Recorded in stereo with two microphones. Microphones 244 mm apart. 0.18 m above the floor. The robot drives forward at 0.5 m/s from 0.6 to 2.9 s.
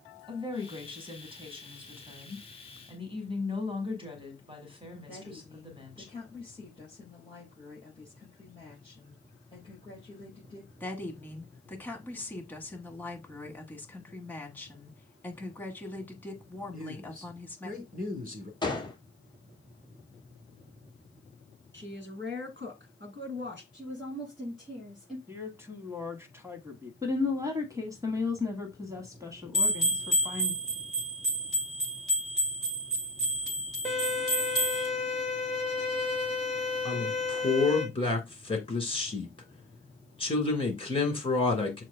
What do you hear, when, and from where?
0.3 s a woman speaking: 20° right (ahead or behind), 1.8 m
5.1 s a woman speaking: 20° left (ahead or behind), 4.5 m
10.8 s a woman speaking: 5° left (ahead or behind), 1.5 m
16.7 s a man speaking: 35° right (ahead or behind), 2 m
18.6 s a gunshot: 20° left (ahead or behind), 1.6 m
21.7 s a woman speaking: 50° right (ahead or behind), 2.5 m
23.7 s a woman speaking: centre (ahead or behind), 4.5 m
25.3 s a man speaking: 10° right (ahead or behind), 1.0 m
27.0 s a woman speaking: 15° right (ahead or behind), 1.2 m
29.5 s a bell: centre (ahead or behind), 6 m
33.9 s a violin: centre (ahead or behind), 2.5 m
36.9 s a woman speaking: 20° left (ahead or behind), 2 m